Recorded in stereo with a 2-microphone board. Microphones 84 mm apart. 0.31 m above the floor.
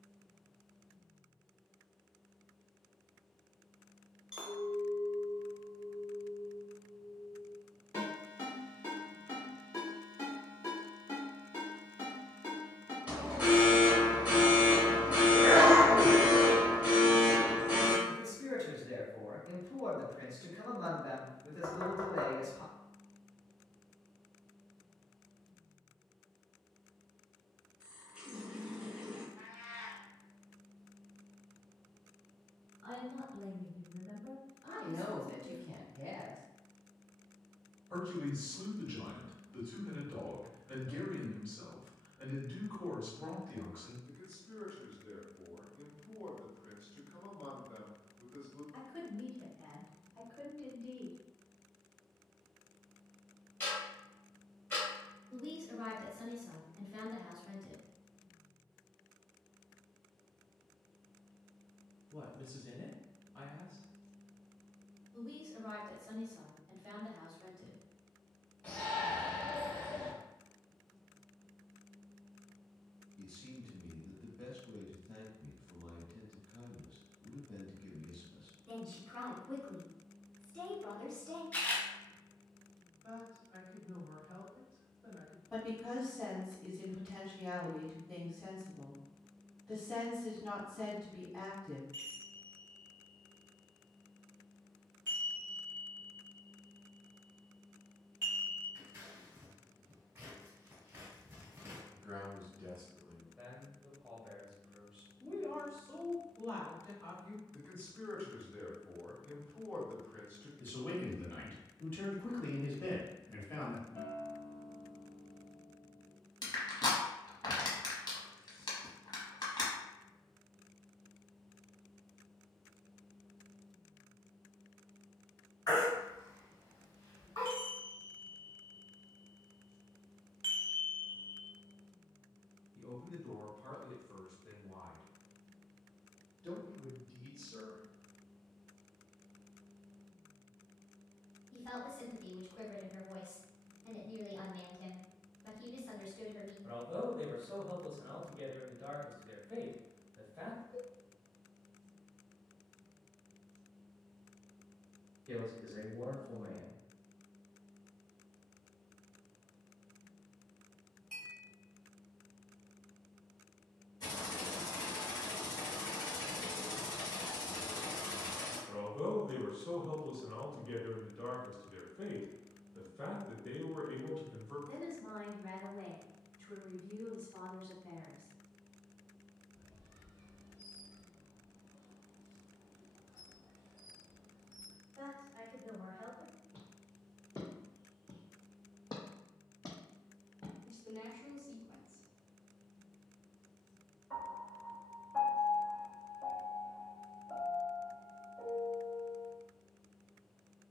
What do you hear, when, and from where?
4.3 s a clink: 10° right (ahead or behind), 0.6 m
7.9 s a ringtone: 35° left (ahead or behind), 1.5 m
13.1 s an alarm: 15° right (ahead or behind), 0.8 m
18.1 s a man speaking: 40° left (ahead or behind), 1.9 m
21.6 s knocking: 25° left (ahead or behind), 0.6 m
27.8 s a running tap: 10° right (ahead or behind), 0.7 m
29.4 s a cat meowing: 35° left (ahead or behind), 1.3 m
32.8 s a woman speaking: 30° right (ahead or behind), 1.3 m
34.6 s a woman speaking: 35° left (ahead or behind), 2.0 m
37.9 s a man speaking: 20° left (ahead or behind), 1.7 m
44.0 s a man speaking: 25° left (ahead or behind), 1.8 m
48.7 s a woman speaking: 15° left (ahead or behind), 0.9 m
53.6 s ticking: 25° left (ahead or behind), 0.8 m
55.3 s a woman speaking: 5° right (ahead or behind), 0.9 m
62.1 s a woman speaking: 20° left (ahead or behind), 1.1 m
65.1 s a woman speaking: 10° right (ahead or behind), 1.5 m
68.6 s a shout: 15° left (ahead or behind), 1.0 m
73.2 s a man speaking: 10° left (ahead or behind), 0.9 m
78.7 s a woman speaking: 10° left (ahead or behind), 1.6 m
81.5 s a camera shutter: 20° left (ahead or behind), 0.6 m
83.0 s a woman speaking: 30° left (ahead or behind), 1.8 m
85.5 s a woman speaking: 10° left (ahead or behind), 1.5 m
91.9 s a chime: 20° left (ahead or behind), 1.4 m
98.8 s scissors: 20° right (ahead or behind), 1.2 m
101.9 s a man speaking: 25° right (ahead or behind), 1.5 m
103.4 s a man speaking: 10° right (ahead or behind), 1.0 m
105.2 s a woman speaking: 35° left (ahead or behind), 1.3 m
107.5 s a man speaking: 30° left (ahead or behind), 1.8 m
110.6 s a man speaking: 25° left (ahead or behind), 0.9 m
114.0 s a guitar: 30° left (ahead or behind), 0.6 m
116.4 s crushing: 55° left (ahead or behind), 0.7 m
125.7 s a baby crying: 50° left (ahead or behind), 1.9 m
127.5 s a chime: 70° right (ahead or behind), 0.6 m
132.8 s a man speaking: centre (ahead or behind), 1.2 m
136.4 s a man speaking: 10° left (ahead or behind), 1.4 m
141.5 s a woman speaking: 20° left (ahead or behind), 1.3 m
146.6 s a man speaking: 20° right (ahead or behind), 1.0 m
150.7 s a cowbell: 20° left (ahead or behind), 1.0 m
155.3 s a man speaking: 5° left (ahead or behind), 1.1 m
161.1 s a clink: 5° left (ahead or behind), 1.4 m
164.0 s typing on a keyboard: 50° left (ahead or behind), 1.8 m
168.7 s a man speaking: 10° left (ahead or behind), 1.1 m
174.7 s a woman speaking: 20° left (ahead or behind), 1.5 m
179.5 s a squeak: 40° left (ahead or behind), 1.6 m
184.9 s a woman speaking: 25° right (ahead or behind), 1.0 m
186.5 s footsteps: 20° left (ahead or behind), 1.3 m; by 190.5 s 30° left (ahead or behind), 1.2 m
190.6 s a woman speaking: 35° left (ahead or behind), 1.8 m
194.1 s a piano: 10° left (ahead or behind), 1.8 m